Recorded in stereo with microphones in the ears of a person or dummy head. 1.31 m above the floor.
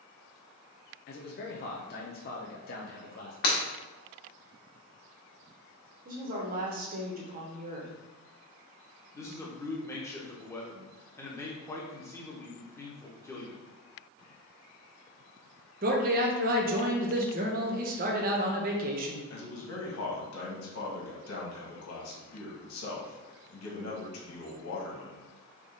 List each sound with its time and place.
1.1 s a man speaking: 45° left (ahead or behind), 0.5 m
3.4 s breaking glass: 55° left (ahead or behind), 1.4 m
6.0 s a woman speaking: 40° right (ahead or behind), 1.0 m
9.1 s a man speaking: 20° left (ahead or behind), 0.9 m
15.8 s a man speaking: 40° right (ahead or behind), 0.6 m
19.3 s a man speaking: 80° left, 1.6 m